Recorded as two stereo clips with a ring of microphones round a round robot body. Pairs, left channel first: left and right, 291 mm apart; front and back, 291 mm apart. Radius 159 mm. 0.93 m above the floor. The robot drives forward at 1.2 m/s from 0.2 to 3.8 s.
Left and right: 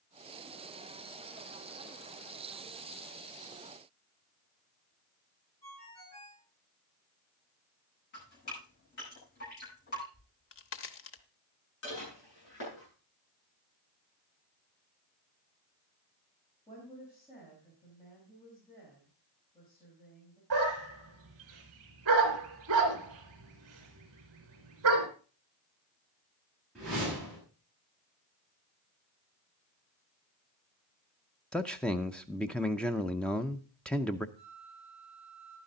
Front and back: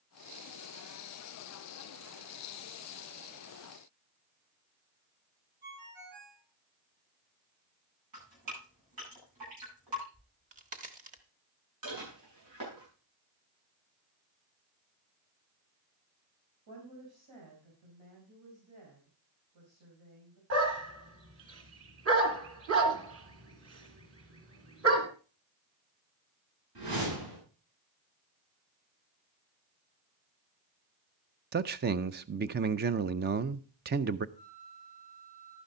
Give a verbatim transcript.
One would have said that the man who was dead was surveying the Such things, becoming generally known, tend to bring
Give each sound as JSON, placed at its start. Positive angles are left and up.
{"t": 5.6, "sound": "a ringtone", "azimuth_deg": 165, "distance_m": 9.0}
{"t": 8.1, "sound": "dripping", "azimuth_deg": 150, "distance_m": 9.5}
{"t": 10.1, "sound": "a crack", "azimuth_deg": 125, "distance_m": 0.8}
{"t": 11.8, "sound": "dishes clattering", "azimuth_deg": 145, "distance_m": 8.0}
{"t": 16.7, "sound": "a woman speaking", "azimuth_deg": 170, "distance_m": 4.5}
{"t": 20.5, "sound": "a dog barking", "azimuth_deg": -140, "distance_m": 2.5}
{"t": 26.8, "sound": "a whoosh", "azimuth_deg": 180, "distance_m": 7.0}
{"t": 31.5, "sound": "a man speaking", "azimuth_deg": 175, "distance_m": 0.5}
{"t": 34.4, "sound": "a flute", "azimuth_deg": 90, "distance_m": 4.5}